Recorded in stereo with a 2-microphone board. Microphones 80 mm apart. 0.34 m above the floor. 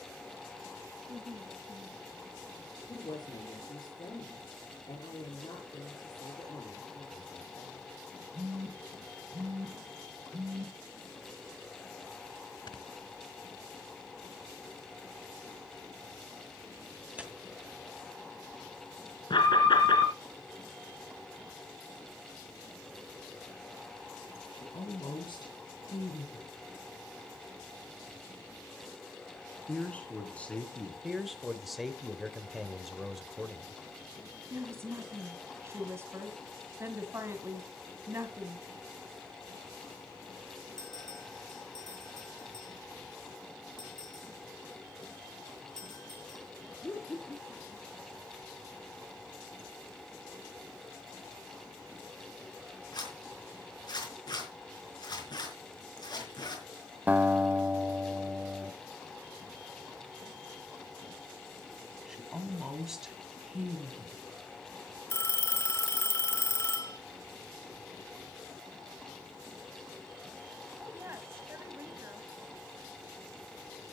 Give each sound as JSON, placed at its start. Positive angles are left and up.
{"t": 1.1, "sound": "a woman speaking", "side_deg": -65, "distance_m": 8.0}
{"t": 2.9, "sound": "a woman speaking", "side_deg": 60, "distance_m": 6.5}
{"t": 8.3, "sound": "a phone buzzing", "side_deg": -35, "distance_m": 4.5}
{"t": 12.7, "sound": "snoring", "side_deg": 65, "distance_m": 0.9}
{"t": 17.2, "sound": "tearing paper", "side_deg": -20, "distance_m": 2.0}
{"t": 19.3, "sound": "an alarm", "side_deg": 75, "distance_m": 3.0}
{"t": 24.5, "sound": "a woman speaking", "side_deg": 70, "distance_m": 3.5}
{"t": 29.7, "sound": "a man speaking", "side_deg": 15, "distance_m": 3.5}
{"t": 31.0, "sound": "a man speaking", "side_deg": 0, "distance_m": 1.1}
{"t": 34.5, "sound": "a woman speaking", "side_deg": -35, "distance_m": 2.5}
{"t": 40.8, "sound": "a bell", "side_deg": 65, "distance_m": 3.5}
{"t": 46.8, "sound": "laughter", "side_deg": 25, "distance_m": 4.5}
{"t": 52.9, "sound": "a zipper", "side_deg": 65, "distance_m": 5.0}
{"t": 57.1, "sound": "a guitar", "side_deg": -20, "distance_m": 0.6}
{"t": 62.0, "sound": "a woman speaking", "side_deg": -5, "distance_m": 2.0}
{"t": 65.1, "sound": "a phone ringing", "side_deg": 30, "distance_m": 0.7}
{"t": 70.8, "sound": "a woman speaking", "side_deg": -30, "distance_m": 2.0}